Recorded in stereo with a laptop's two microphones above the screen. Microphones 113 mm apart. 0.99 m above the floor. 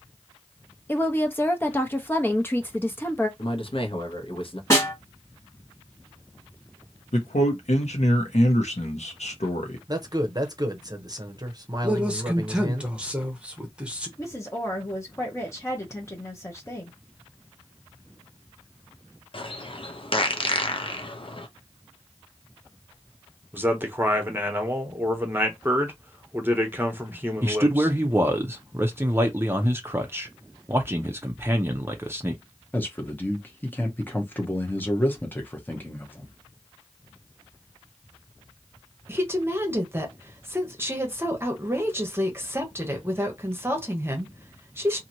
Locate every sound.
0.9 s a woman speaking: 20° left (ahead or behind), 0.7 m
3.4 s a man speaking: 50° left (ahead or behind), 1.0 m
4.7 s a snare drum: 30° left (ahead or behind), 1.5 m
7.1 s a man speaking: 75° left (ahead or behind), 1.0 m
9.9 s a man speaking: 35° right (ahead or behind), 0.7 m
11.8 s a man speaking: 10° right (ahead or behind), 1.0 m
14.2 s a woman speaking: 25° left (ahead or behind), 0.8 m
19.3 s a bird: 50° left (ahead or behind), 0.6 m
23.5 s a man speaking: 20° right (ahead or behind), 1.1 m
27.4 s a man speaking: 20° right (ahead or behind), 0.5 m
32.7 s a man speaking: 15° left (ahead or behind), 0.8 m
39.1 s a woman speaking: 20° right (ahead or behind), 0.9 m